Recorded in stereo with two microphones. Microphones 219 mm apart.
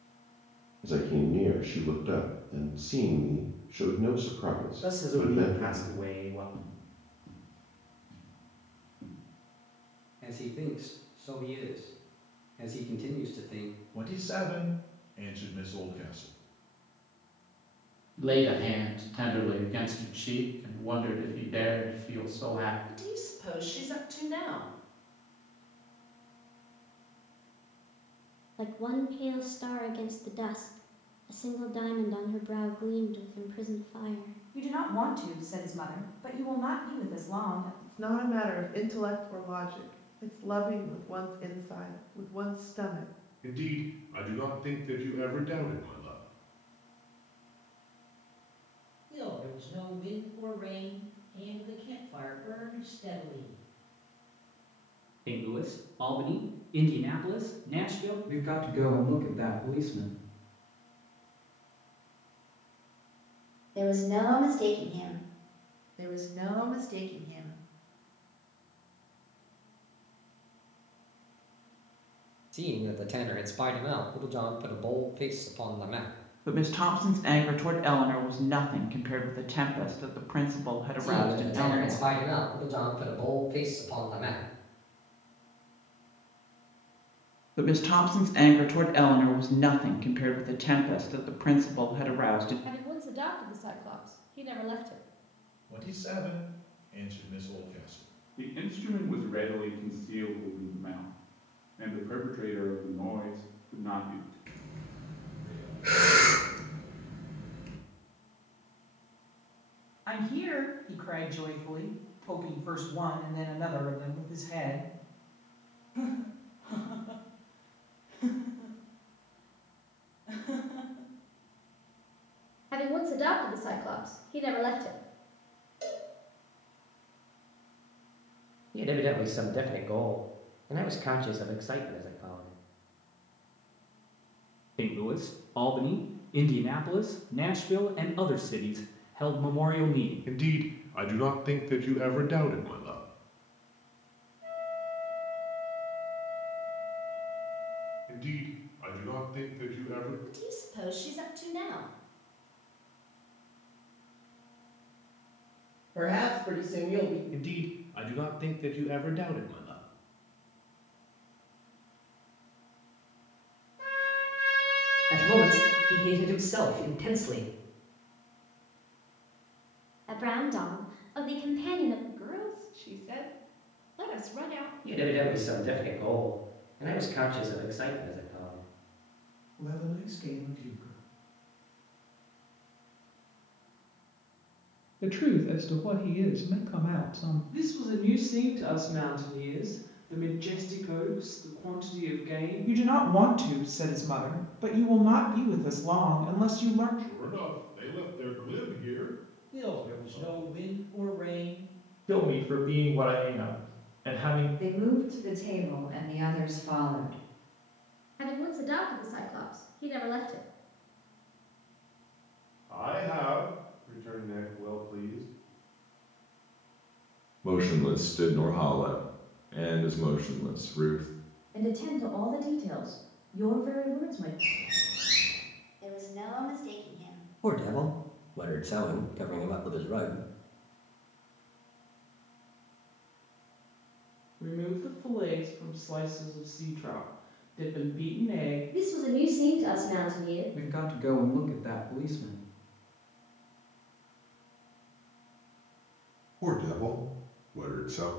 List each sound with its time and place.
0.8 s a man speaking: 30° right (ahead or behind), 0.6 m
4.8 s a man speaking: 15° right (ahead or behind), 2 m
6.5 s footsteps: 40° right (ahead or behind), 1.1 m; by 9.2 s 35° right (ahead or behind), 3.5 m
10.2 s a man speaking: 5° left (ahead or behind), 0.9 m
13.9 s a man speaking: 5° left (ahead or behind), 0.7 m
18.2 s a man speaking: 5° right (ahead or behind), 1.4 m
22.8 s a woman speaking: centre (ahead or behind), 1.6 m
28.6 s a woman speaking: 25° left (ahead or behind), 0.6 m
34.5 s a woman speaking: 20° left (ahead or behind), 2.0 m
37.8 s a woman speaking: 5° left (ahead or behind), 0.8 m
43.4 s a man speaking: 70° right (ahead or behind), 1.4 m
49.1 s a man speaking: 55° right (ahead or behind), 2 m
55.3 s a man speaking: 55° right (ahead or behind), 0.6 m
58.3 s a man speaking: 65° right (ahead or behind), 1.7 m
63.8 s a woman speaking: 20° right (ahead or behind), 2 m
66.0 s a woman speaking: 55° right (ahead or behind), 0.7 m
72.5 s a man speaking: 30° right (ahead or behind), 0.5 m
76.5 s a woman speaking: 10° right (ahead or behind), 0.6 m
81.0 s a man speaking: 15° right (ahead or behind), 1.7 m
87.6 s a woman speaking: 50° left (ahead or behind), 0.5 m
92.7 s a woman speaking: 30° right (ahead or behind), 0.5 m
95.7 s a man speaking: 50° right (ahead or behind), 1.4 m
98.4 s a man speaking: 20° left (ahead or behind), 1.3 m
104.5 s breathing: 45° right (ahead or behind), 0.7 m
110.1 s a woman speaking: 15° left (ahead or behind), 1.3 m
116.0 s laughter: 35° left (ahead or behind), 1.1 m
122.7 s a woman speaking: 25° left (ahead or behind), 0.9 m
125.8 s a cowbell: 50° right (ahead or behind), 1.1 m
128.7 s a man speaking: 20° right (ahead or behind), 0.5 m
134.8 s a man speaking: 20° left (ahead or behind), 0.5 m
140.3 s a man speaking: centre (ahead or behind), 0.6 m
144.4 s a flute: 80° right, 1.5 m
148.1 s a man speaking: 35° left (ahead or behind), 1.6 m
150.2 s a woman speaking: 30° right (ahead or behind), 1.0 m
155.9 s a woman speaking: 15° right (ahead or behind), 1.3 m
157.3 s a man speaking: 30° left (ahead or behind), 0.5 m
163.8 s a trumpet: 45° right (ahead or behind), 1.4 m
165.1 s a man speaking: 10° right (ahead or behind), 0.9 m
170.1 s a woman speaking: 5° right (ahead or behind), 1.1 m
172.1 s a woman speaking: 35° right (ahead or behind), 0.9 m
174.8 s a man speaking: 65° right (ahead or behind), 1.6 m
179.6 s a man speaking: 30° left (ahead or behind), 2 m
185.0 s a woman speaking: 35° left (ahead or behind), 0.6 m
187.5 s a woman speaking: 70° right (ahead or behind), 1.8 m
192.7 s a woman speaking: 30° right (ahead or behind), 0.8 m
197.0 s a man speaking: 30° right (ahead or behind), 1.1 m
199.5 s a man speaking: 5° left (ahead or behind), 1.5 m
202.1 s a man speaking: 20° right (ahead or behind), 0.8 m
204.6 s a woman speaking: 55° right (ahead or behind), 1.9 m
208.2 s a woman speaking: 60° left (ahead or behind), 0.6 m
212.7 s a man speaking: 15° right (ahead or behind), 1.7 m
217.4 s a man speaking: 10° left (ahead or behind), 0.6 m
221.5 s a woman speaking: 10° left (ahead or behind), 1.8 m
224.4 s a bird: 15° right (ahead or behind), 1.5 m
225.8 s a woman speaking: 30° left (ahead or behind), 1.6 m
227.4 s a man speaking: 30° left (ahead or behind), 0.6 m
234.4 s a woman speaking: 15° left (ahead or behind), 0.9 m
238.7 s a woman speaking: 55° right (ahead or behind), 1.7 m
240.5 s a man speaking: 50° left (ahead or behind), 1.1 m
246.4 s a man speaking: 55° right (ahead or behind), 0.7 m